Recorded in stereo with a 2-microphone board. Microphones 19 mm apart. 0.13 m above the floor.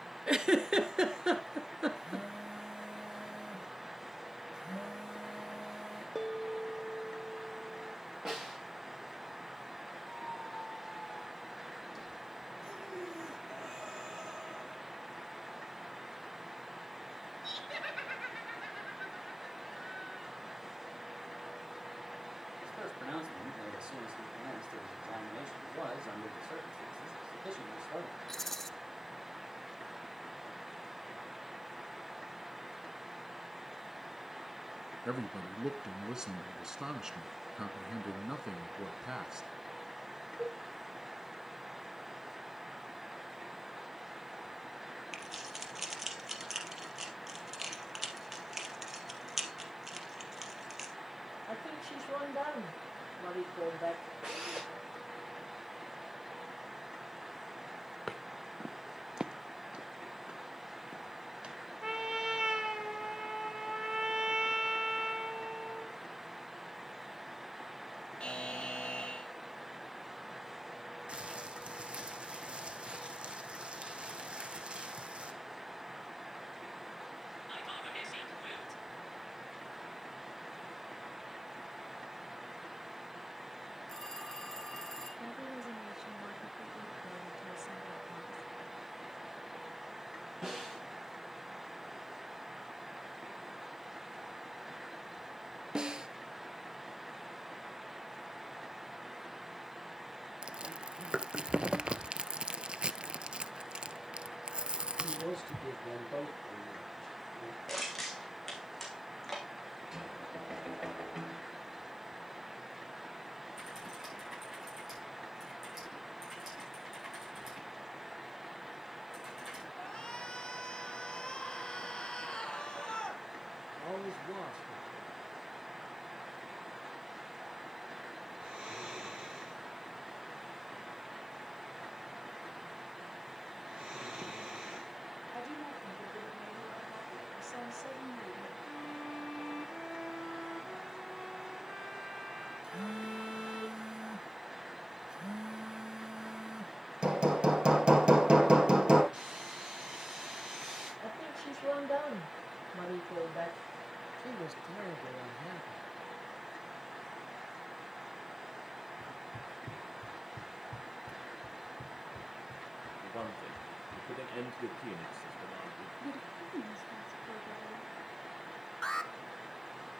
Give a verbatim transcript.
Pronouncement, made as soon as he commenced his examination, was, under the circumstances, sufficiently startling. Everybody looked and listened with astonishment, comprehending nothing of what passed. I think she's run down, Marie called back. He was to give them both the always was. I do not think it would have made her unhappy for some sudden movement. I think she's run down, Marie called back. She was terribly unhappy. One thing, to put an end to the peonies is demanded. Good heavens, that's poor girl.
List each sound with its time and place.
0.3 s a giggle: 40° right (ahead or behind), 1.4 m
1.9 s a phone buzzing: 35° right (ahead or behind), 6.5 m
6.2 s a bell: 5° right (ahead or behind), 0.6 m
8.2 s a snare drum: 30° right (ahead or behind), 9 m
10.0 s a squeak: 5° right (ahead or behind), 4 m
12.6 s breathing: 25° right (ahead or behind), 8.5 m
17.4 s laughter: 15° right (ahead or behind), 1.6 m
22.6 s a man speaking: 55° right (ahead or behind), 7 m
28.3 s a rattle: 15° left (ahead or behind), 0.6 m
35.0 s a man speaking: 30° right (ahead or behind), 1.2 m
40.4 s a cowbell: 25° right (ahead or behind), 9 m
45.1 s keys jangling: 15° right (ahead or behind), 2.5 m
51.5 s a woman speaking: 15° right (ahead or behind), 7.5 m
54.2 s a drill: 40° right (ahead or behind), 9.5 m
58.1 s footsteps: 10° left (ahead or behind), 0.8 m; by 61.5 s 80° right, 2.5 m
61.8 s a trumpet: 35° right (ahead or behind), 1.9 m
68.2 s a buzzer: 55° left (ahead or behind), 2.5 m
71.1 s crumpling: 75° right (ahead or behind), 1.6 m
77.5 s whispering: 5° left (ahead or behind), 3.5 m
83.9 s a phone ringing: 20° left (ahead or behind), 4 m
85.2 s a woman speaking: 25° right (ahead or behind), 1.3 m
90.4 s a snare drum: 20° right (ahead or behind), 9.5 m
95.8 s a snare drum: 45° right (ahead or behind), 0.9 m
100.4 s chewing: 60° right (ahead or behind), 0.6 m
105.0 s a man speaking: 5° right (ahead or behind), 5.5 m
107.7 s crushing: 5° left (ahead or behind), 5 m
109.9 s knocking: 25° right (ahead or behind), 1.9 m
113.6 s typing on a keyboard: 30° right (ahead or behind), 9 m
119.8 s a shout: 50° left (ahead or behind), 3.5 m
123.8 s a man speaking: 55° right (ahead or behind), 3 m
128.4 s snoring: 75° right (ahead or behind), 4 m
135.3 s a woman speaking: 10° right (ahead or behind), 4.5 m
138.6 s a violin: 60° right (ahead or behind), 3.5 m
142.6 s a phone buzzing: 40° right (ahead or behind), 0.5 m
147.0 s hammering: 65° right (ahead or behind), 3 m
149.1 s sawing: 50° right (ahead or behind), 7 m
151.0 s a woman speaking: 10° left (ahead or behind), 6 m
154.2 s a man speaking: 25° right (ahead or behind), 2 m
159.0 s footsteps: 10° right (ahead or behind), 2.0 m; by 164.0 s 55° right (ahead or behind), 3.5 m
163.0 s a man speaking: 25° right (ahead or behind), 2.5 m
166.0 s a woman speaking: 15° right (ahead or behind), 2 m
168.8 s an alarm: 30° left (ahead or behind), 1.6 m